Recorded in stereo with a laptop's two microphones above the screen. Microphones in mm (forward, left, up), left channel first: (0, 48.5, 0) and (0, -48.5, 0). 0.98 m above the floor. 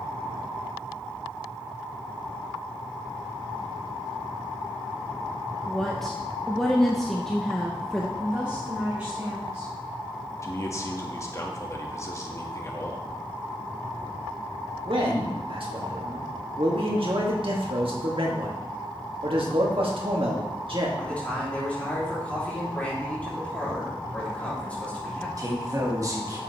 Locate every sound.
5.7 s a woman speaking: 5° left (ahead or behind), 0.8 m
8.2 s a woman speaking: 20° right (ahead or behind), 5 m
10.4 s a man speaking: 30° left (ahead or behind), 1.7 m
14.8 s a man speaking: 70° right (ahead or behind), 2 m
21.0 s a man speaking: 15° left (ahead or behind), 3 m
25.4 s a man speaking: 35° right (ahead or behind), 1.7 m